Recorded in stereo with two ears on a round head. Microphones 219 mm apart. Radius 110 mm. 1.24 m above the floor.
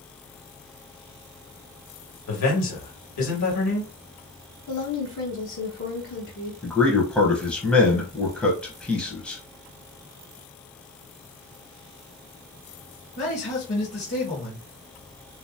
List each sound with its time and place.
2.3 s a man speaking: 80° left, 2.0 m
4.7 s a woman speaking: 55° left (ahead or behind), 1.0 m
6.6 s a man speaking: 5° left (ahead or behind), 0.9 m
13.2 s a man speaking: 50° left (ahead or behind), 1.4 m